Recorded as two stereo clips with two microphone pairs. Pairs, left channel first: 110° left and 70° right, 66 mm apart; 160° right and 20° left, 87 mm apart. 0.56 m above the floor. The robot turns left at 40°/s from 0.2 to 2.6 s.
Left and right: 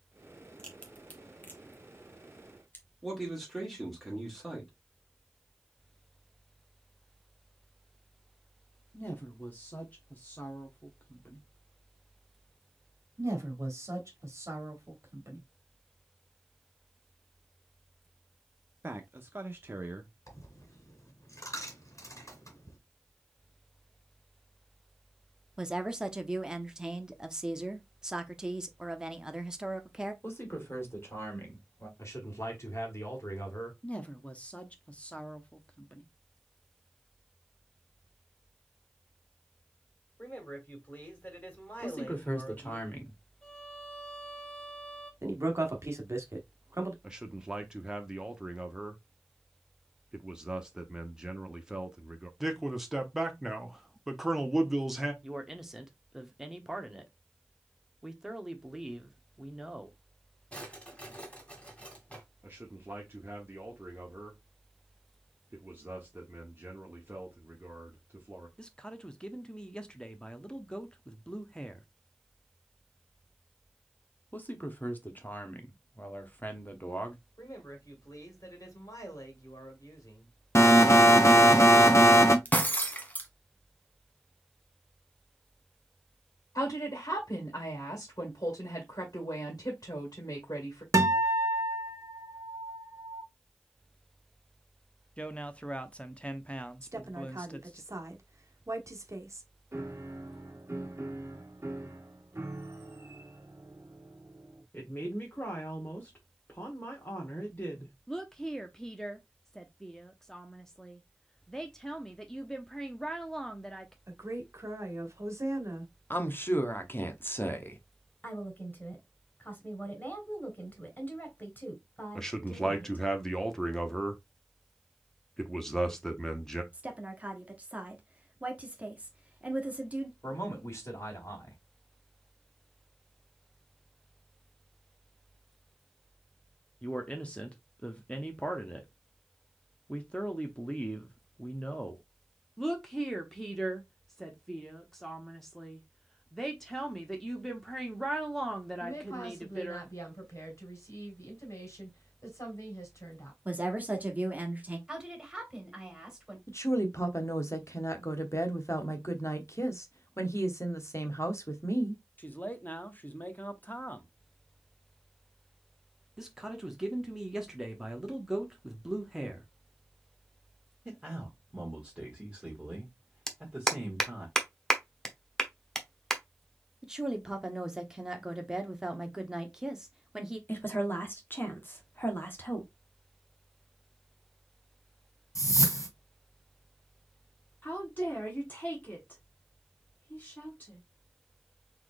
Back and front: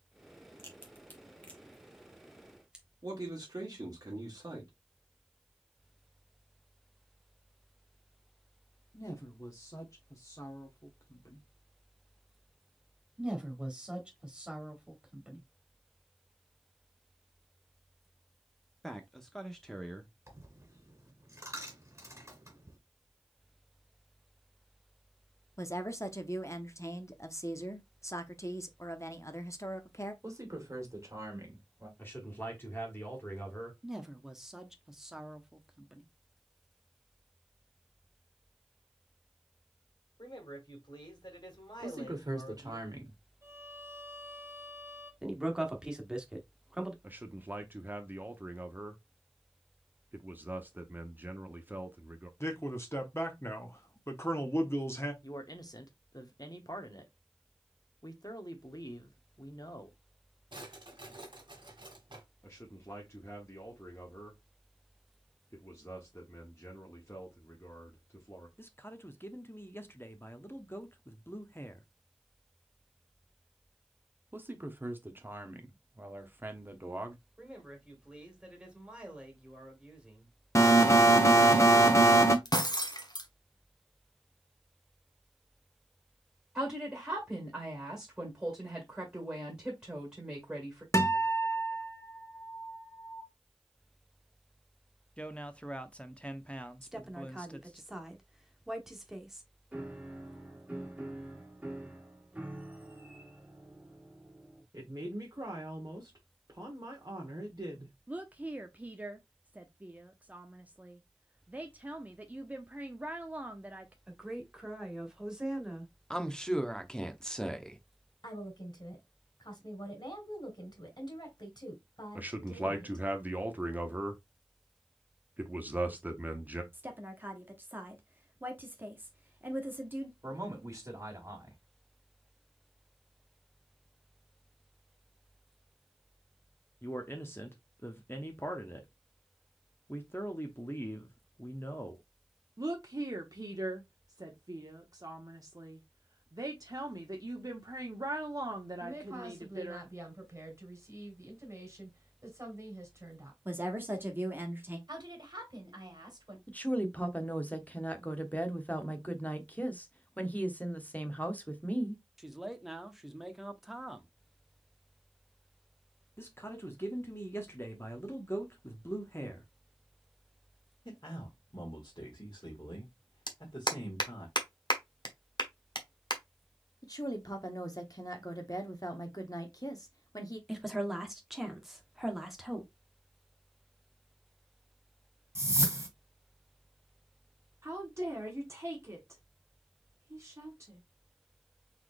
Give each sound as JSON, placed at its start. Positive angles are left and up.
{"t": 0.6, "sound": "a crack", "azimuth_deg": 170, "distance_m": 1.3}
{"t": 3.0, "sound": "a man speaking", "azimuth_deg": 20, "distance_m": 1.8}
{"t": 8.9, "sound": "a woman speaking", "azimuth_deg": 165, "distance_m": 1.1}
{"t": 13.2, "sound": "a woman speaking", "azimuth_deg": -55, "distance_m": 1.4}
{"t": 18.8, "sound": "a man speaking", "azimuth_deg": -75, "distance_m": 0.7}
{"t": 20.3, "sound": "a dropped coin", "azimuth_deg": 75, "distance_m": 2.0}
{"t": 25.6, "sound": "a woman speaking", "azimuth_deg": -140, "distance_m": 0.7}
{"t": 30.2, "sound": "a man speaking", "azimuth_deg": 65, "distance_m": 2.0}
{"t": 32.0, "sound": "a man speaking", "azimuth_deg": 140, "distance_m": 1.7}
{"t": 33.8, "sound": "a woman speaking", "azimuth_deg": 90, "distance_m": 0.9}
{"t": 40.2, "sound": "a man speaking", "azimuth_deg": 175, "distance_m": 2.0}
{"t": 41.8, "sound": "a man speaking", "azimuth_deg": 50, "distance_m": 1.8}
{"t": 43.4, "sound": "a violin", "azimuth_deg": 35, "distance_m": 0.9}
{"t": 45.2, "sound": "a man speaking", "azimuth_deg": -55, "distance_m": 1.0}
{"t": 47.0, "sound": "a man speaking", "azimuth_deg": -5, "distance_m": 0.7}
{"t": 52.4, "sound": "a man speaking", "azimuth_deg": -150, "distance_m": 0.8}
{"t": 55.2, "sound": "a man speaking", "azimuth_deg": -150, "distance_m": 1.0}
{"t": 60.5, "sound": "a drawer", "azimuth_deg": 40, "distance_m": 1.7}
{"t": 62.4, "sound": "a man speaking", "azimuth_deg": -115, "distance_m": 1.1}
{"t": 68.6, "sound": "a man speaking", "azimuth_deg": 170, "distance_m": 0.7}
{"t": 74.3, "sound": "a man speaking", "azimuth_deg": 65, "distance_m": 1.0}
{"t": 77.4, "sound": "a man speaking", "azimuth_deg": 95, "distance_m": 2.0}
{"t": 80.5, "sound": "an alarm", "azimuth_deg": 150, "distance_m": 1.0}
{"t": 82.5, "sound": "breaking glass", "azimuth_deg": 170, "distance_m": 0.9}
{"t": 86.5, "sound": "a woman speaking", "azimuth_deg": 95, "distance_m": 1.8}
{"t": 90.9, "sound": "a guitar", "azimuth_deg": -105, "distance_m": 0.7}
{"t": 95.2, "sound": "a man speaking", "azimuth_deg": 140, "distance_m": 0.6}
{"t": 96.8, "sound": "a woman speaking", "azimuth_deg": -60, "distance_m": 1.0}
{"t": 99.7, "sound": "a piano", "azimuth_deg": -45, "distance_m": 0.9}
{"t": 104.7, "sound": "a woman speaking", "azimuth_deg": 55, "distance_m": 1.3}
{"t": 108.1, "sound": "a woman speaking", "azimuth_deg": 40, "distance_m": 0.6}
{"t": 114.1, "sound": "a woman speaking", "azimuth_deg": -55, "distance_m": 1.3}
{"t": 116.1, "sound": "a woman speaking", "azimuth_deg": 125, "distance_m": 0.8}
{"t": 118.2, "sound": "a woman speaking", "azimuth_deg": 170, "distance_m": 2.5}
{"t": 122.2, "sound": "a man speaking", "azimuth_deg": 40, "distance_m": 0.9}
{"t": 126.7, "sound": "a woman speaking", "azimuth_deg": -20, "distance_m": 1.3}
{"t": 130.2, "sound": "a man speaking", "azimuth_deg": 75, "distance_m": 2.0}
{"t": 136.8, "sound": "a man speaking", "azimuth_deg": 165, "distance_m": 0.7}
{"t": 142.6, "sound": "a woman speaking", "azimuth_deg": 25, "distance_m": 0.9}
{"t": 148.8, "sound": "a woman speaking", "azimuth_deg": 75, "distance_m": 2.5}
{"t": 153.4, "sound": "a woman speaking", "azimuth_deg": -25, "distance_m": 1.2}
{"t": 154.9, "sound": "a woman speaking", "azimuth_deg": 10, "distance_m": 2.5}
{"t": 156.5, "sound": "a woman speaking", "azimuth_deg": 130, "distance_m": 0.9}
{"t": 162.2, "sound": "a man speaking", "azimuth_deg": 100, "distance_m": 0.7}
{"t": 166.2, "sound": "a man speaking", "azimuth_deg": -145, "distance_m": 1.0}
{"t": 170.8, "sound": "a man speaking", "azimuth_deg": -140, "distance_m": 1.4}
{"t": 173.3, "sound": "a clap", "azimuth_deg": -170, "distance_m": 0.9}
{"t": 176.8, "sound": "a woman speaking", "azimuth_deg": -145, "distance_m": 1.0}
{"t": 180.5, "sound": "a woman speaking", "azimuth_deg": 105, "distance_m": 1.3}
{"t": 185.3, "sound": "a whoosh", "azimuth_deg": 80, "distance_m": 2.5}
{"t": 187.6, "sound": "a woman speaking", "azimuth_deg": 60, "distance_m": 1.5}